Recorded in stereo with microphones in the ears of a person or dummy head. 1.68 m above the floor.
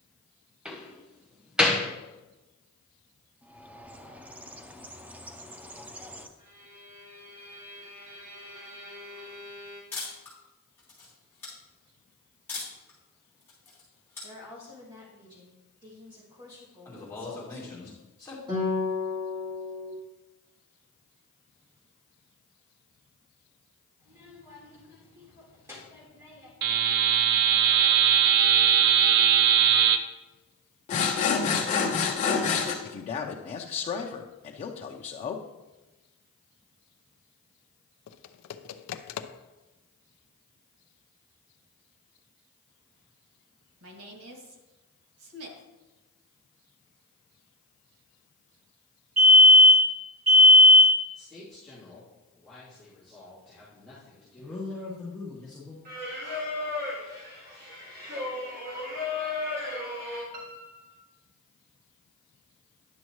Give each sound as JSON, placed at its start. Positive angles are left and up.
{"t": 0.7, "sound": "a door slam", "side_deg": 0, "distance_m": 1.0}
{"t": 3.4, "sound": "a bird", "side_deg": -5, "distance_m": 0.6}
{"t": 6.4, "sound": "a violin", "side_deg": -50, "distance_m": 2.0}
{"t": 9.9, "sound": "a camera shutter", "side_deg": 10, "distance_m": 3.0}
{"t": 14.2, "sound": "a woman speaking", "side_deg": -20, "distance_m": 2.5}
{"t": 16.9, "sound": "a man speaking", "side_deg": 15, "distance_m": 2.5}
{"t": 18.5, "sound": "a guitar", "side_deg": -25, "distance_m": 3.0}
{"t": 24.0, "sound": "a child speaking", "side_deg": -15, "distance_m": 4.0}
{"t": 26.6, "sound": "a buzzer", "side_deg": -50, "distance_m": 0.7}
{"t": 30.9, "sound": "sawing", "side_deg": 35, "distance_m": 1.2}
{"t": 32.8, "sound": "a man speaking", "side_deg": 40, "distance_m": 0.7}
{"t": 38.1, "sound": "typing on a keyboard", "side_deg": 85, "distance_m": 0.6}
{"t": 43.8, "sound": "a woman speaking", "side_deg": -75, "distance_m": 2.5}
{"t": 49.2, "sound": "a fire alarm", "side_deg": -75, "distance_m": 3.0}
{"t": 51.1, "sound": "a man speaking", "side_deg": 0, "distance_m": 2.5}
{"t": 54.4, "sound": "a man speaking", "side_deg": 5, "distance_m": 4.0}
{"t": 55.9, "sound": "singing", "side_deg": -45, "distance_m": 2.0}
{"t": 60.3, "sound": "a piano", "side_deg": -45, "distance_m": 1.5}